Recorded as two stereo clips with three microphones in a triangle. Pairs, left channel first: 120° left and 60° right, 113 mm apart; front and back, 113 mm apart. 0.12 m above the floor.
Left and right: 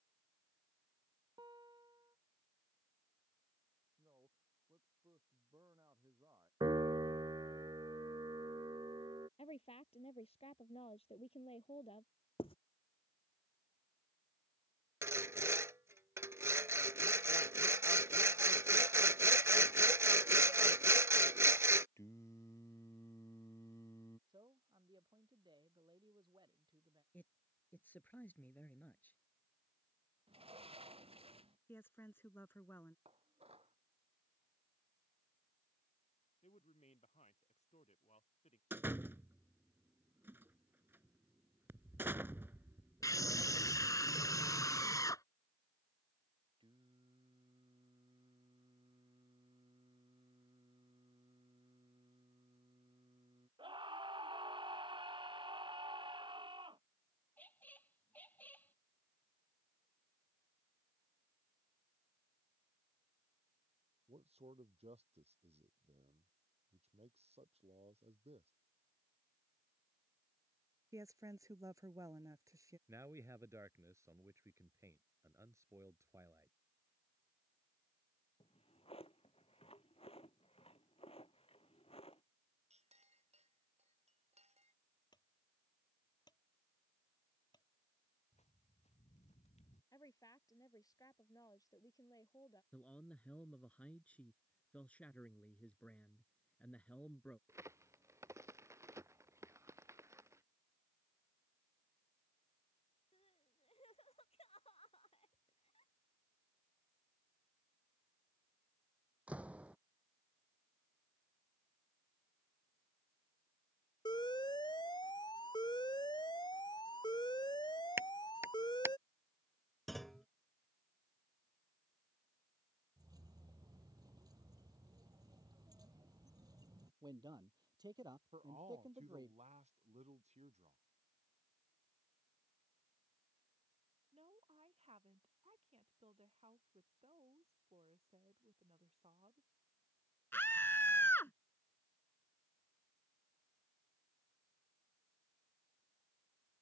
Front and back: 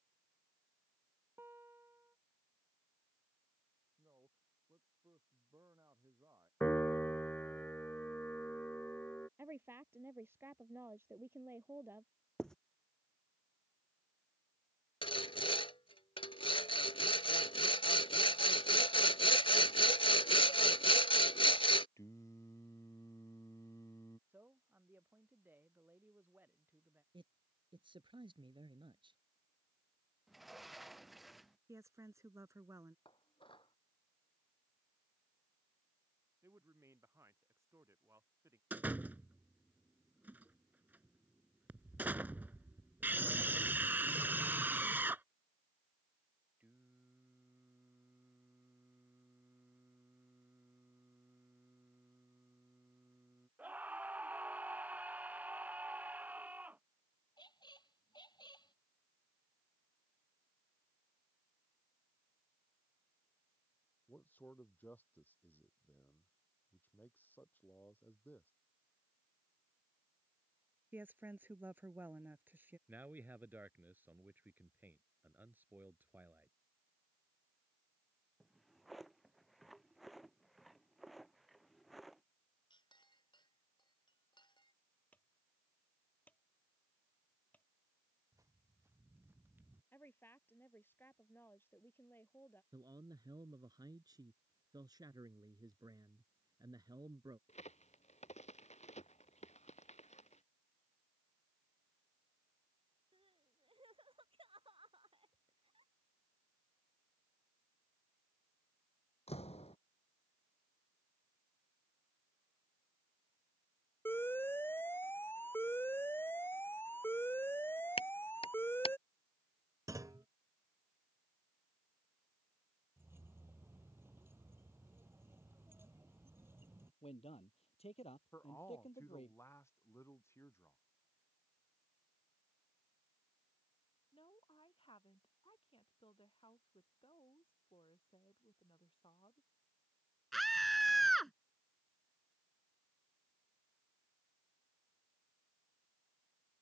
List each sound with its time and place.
1.4 s a guitar: 110° right
4.0 s a man speaking: 120° right
6.6 s a piano: 70° right
9.4 s a woman speaking: 115° left
12.4 s writing: 85° left
15.0 s sawing: straight ahead
22.0 s singing: 60° left
24.3 s a man speaking: 105° right
27.1 s a man speaking: 170° right
30.3 s a sliding door: 90° right
31.7 s a woman speaking: 165° left
33.0 s dishes clattering: 40° right
36.4 s a man speaking: 115° left
38.7 s a door slam: 115° right
43.0 s a scream: 125° left
46.6 s singing: 105° right
53.6 s a scream: 105° right
57.4 s a squeak: 45° left
64.1 s a man speaking: 75° right
70.9 s a woman speaking: 110° right
72.9 s a man speaking: 110° right
78.4 s a drawer: 90° left
82.7 s a clink: 45° right
85.1 s a clunk: 75° left
88.3 s footsteps: 120° left; by 89.8 s 110° left
89.9 s a woman speaking: 70° left
92.7 s a man speaking: 170° right
97.5 s a crack: 5° left
103.1 s crying: 145° left
109.3 s a door slam: 20° left
114.0 s an alarm: 70° left
118.0 s a clap: 5° left
119.9 s a clunk: 155° right
123.0 s keys jangling: 110° right
127.0 s a man speaking: 10° right
128.3 s a man speaking: 65° right
134.1 s a woman speaking: 35° right
140.3 s a scream: 85° left